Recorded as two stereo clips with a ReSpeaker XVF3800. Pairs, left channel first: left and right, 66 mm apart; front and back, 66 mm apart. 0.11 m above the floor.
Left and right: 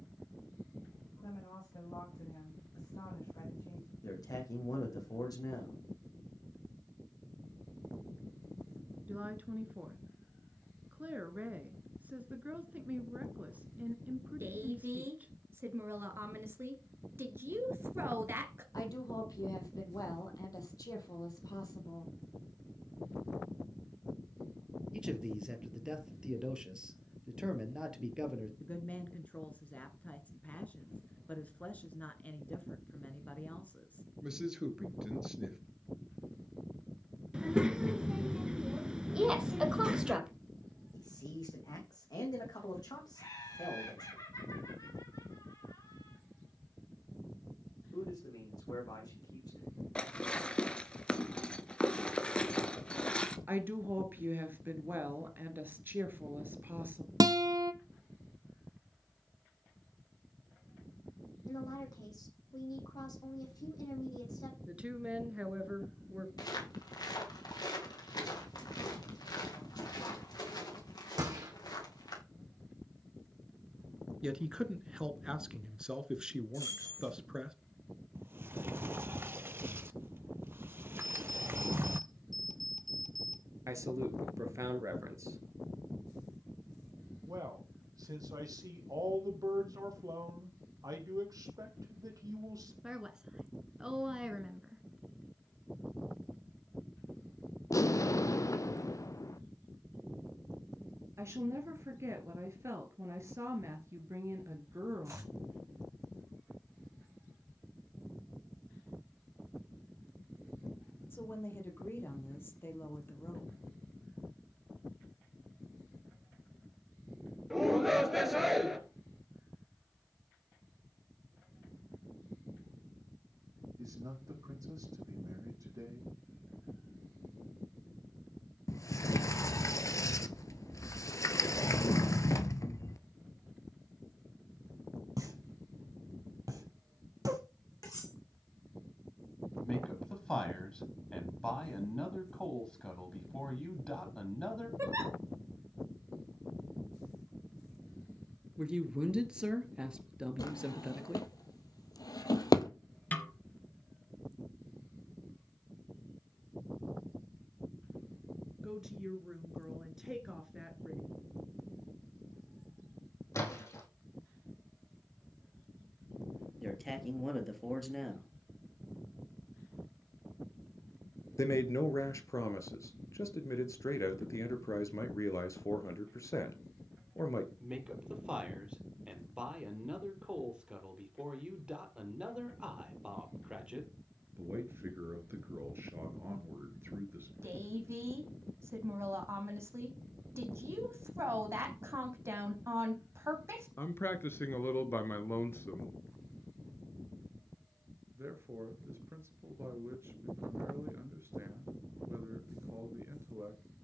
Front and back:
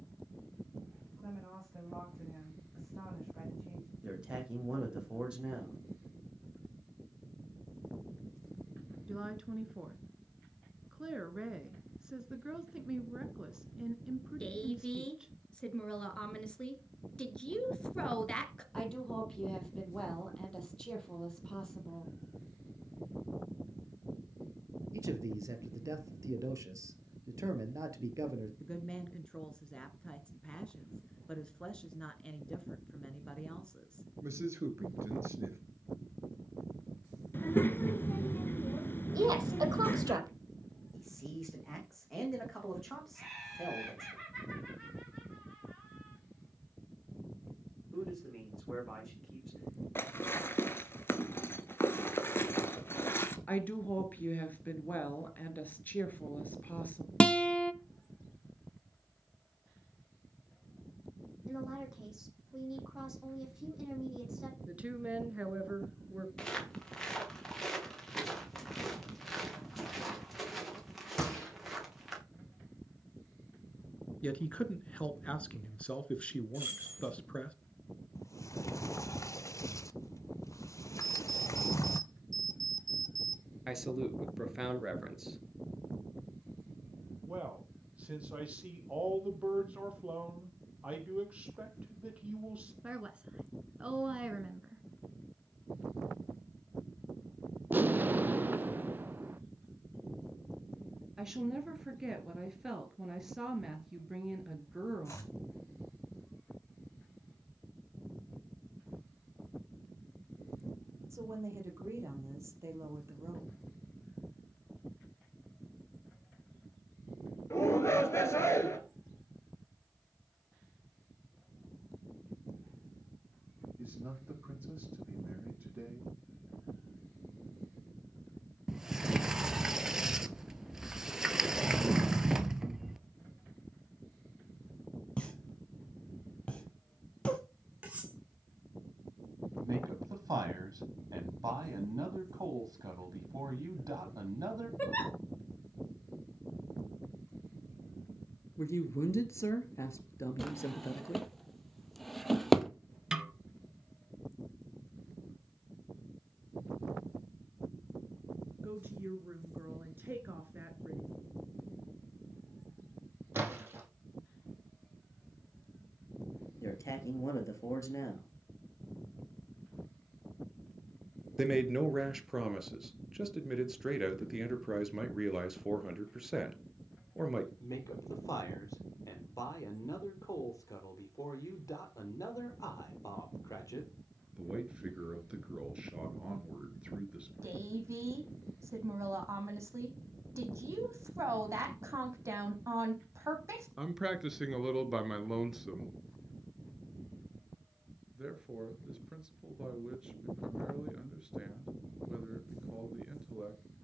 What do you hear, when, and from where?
1.2 s a woman speaking: 85° left, 6.5 m
4.0 s a man speaking: 105° left, 6 m
9.1 s a woman speaking: 115° right, 1.2 m
14.4 s a woman speaking: 65° right, 2.0 m
18.7 s a woman speaking: 75° left, 4.5 m
24.9 s a man speaking: 165° right, 2.5 m
28.6 s a woman speaking: 55° left, 1.2 m
34.2 s a man speaking: 165° right, 2.5 m
37.3 s a child speaking: 20° right, 0.8 m
39.1 s a woman speaking: 170° right, 3.5 m
40.9 s a man speaking: 85° left, 6 m
43.1 s laughter: 90° left, 8.5 m
47.9 s a man speaking: 85° left, 9 m
50.0 s dishes clattering: 25° left, 1.0 m
53.5 s a woman speaking: 50° right, 1.9 m
57.2 s a guitar: 75° right, 0.7 m
61.5 s a woman speaking: 100° left, 5.5 m
64.7 s a woman speaking: 135° right, 1.5 m
66.4 s footsteps: 75° left, 4 m; by 72.2 s 95° left, 7 m
71.2 s a gunshot: 85° right, 4 m
74.2 s a man speaking: 30° right, 1.2 m
76.5 s keys jangling: 120° left, 8 m
78.2 s a sliding door: 35° right, 0.5 m
81.0 s an alarm clock: 175° left, 1.1 m
83.7 s a man speaking: 100° right, 1.6 m
87.2 s a man speaking: 110° right, 4 m
92.8 s a woman speaking: 145° right, 1.2 m
97.7 s an explosion: 120° left, 0.7 m
101.2 s a woman speaking: 100° right, 2.0 m
105.0 s chopping: 45° right, 2.0 m
111.1 s a woman speaking: 140° left, 3.5 m
117.5 s a shout: 5° right, 2.5 m
123.8 s a man speaking: 115° right, 5 m
128.7 s a sliding door: 100° left, 1.0 m
135.2 s a pop: 70° right, 3 m
137.8 s cutlery clinking: 110° left, 4.5 m
139.6 s a man speaking: 165° left, 4 m
144.8 s a giggle: 55° right, 2.0 m
148.6 s a man speaking: 15° right, 1.7 m
150.4 s a drawer: 85° left, 0.9 m
153.1 s a snare drum: 110° left, 1.6 m
158.6 s a woman speaking: 170° right, 1.3 m
163.3 s a splash: 125° left, 5.5 m
166.6 s a man speaking: straight ahead, 2.5 m
171.4 s a man speaking: 95° left, 1.6 m
177.6 s a man speaking: 15° right, 3 m
184.4 s a man speaking: 115° right, 1.7 m
187.4 s a woman speaking: 140° right, 4 m
193.8 s a man speaking: 100° left, 1.2 m
198.1 s a man speaking: 110° right, 1.9 m